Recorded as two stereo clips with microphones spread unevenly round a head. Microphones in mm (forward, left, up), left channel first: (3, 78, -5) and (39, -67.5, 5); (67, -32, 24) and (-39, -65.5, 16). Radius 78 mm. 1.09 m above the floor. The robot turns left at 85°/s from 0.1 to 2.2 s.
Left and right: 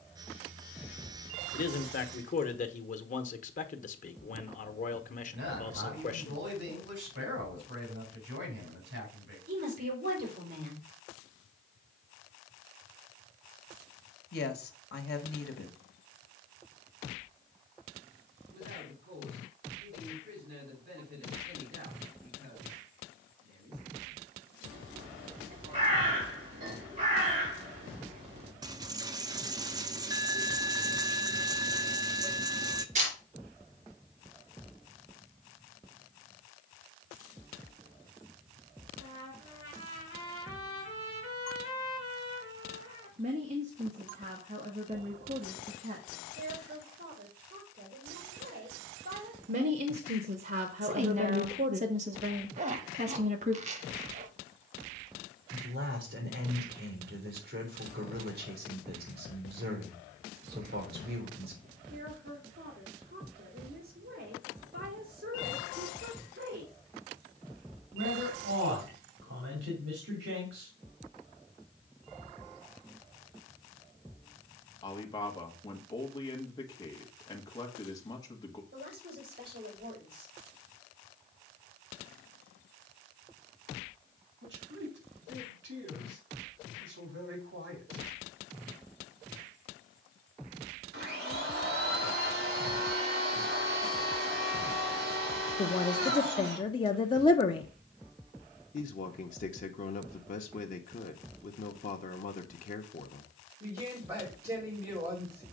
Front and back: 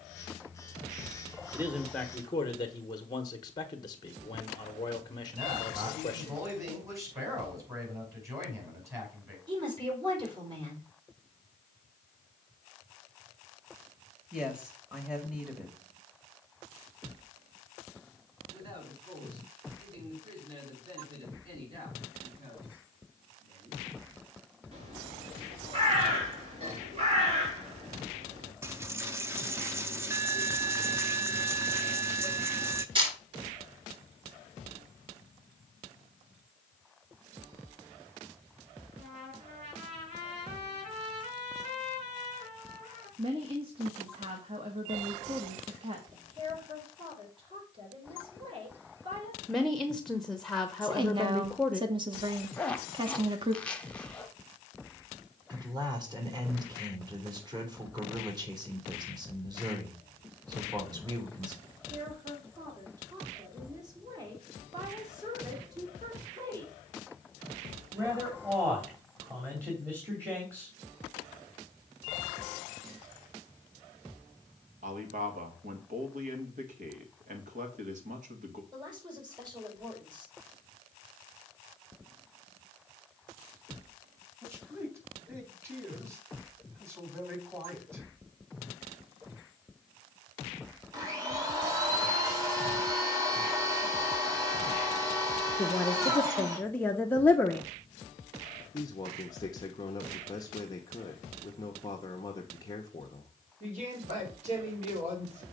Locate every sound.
1.5 s a man speaking: 135° left, 1.0 m; by 6.3 s 80° left, 1.0 m
5.3 s a man speaking: 100° right, 5.5 m
9.5 s a woman speaking: 115° right, 4.5 m
14.3 s a woman speaking: 115° left, 1.3 m
18.5 s a man speaking: 125° right, 6 m
24.7 s a bird: 135° right, 3 m
28.6 s a dropped coin: 110° right, 0.6 m
33.0 s a camera shutter: 120° right, 2.5 m
38.9 s a trumpet: 145° right, 3.5 m
43.2 s a woman speaking: 125° right, 1.3 m
46.1 s a woman speaking: 125° right, 4.5 m
49.5 s a woman speaking: 70° right, 0.9 m
50.8 s a woman speaking: 125° right, 1.4 m
52.6 s a zipper: 55° right, 0.9 m
55.5 s a man speaking: 110° right, 3 m
61.6 s a woman speaking: 110° right, 2 m
67.9 s a man speaking: 95° right, 2.5 m
74.8 s a man speaking: 170° left, 1.5 m
78.7 s a woman speaking: 110° right, 5.5 m
84.4 s a man speaking: 95° right, 3.5 m
90.9 s a blender: 105° right, 3 m
95.6 s a woman speaking: 90° left, 0.6 m
98.7 s a man speaking: 80° left, 0.8 m
103.6 s a man speaking: 150° right, 3.5 m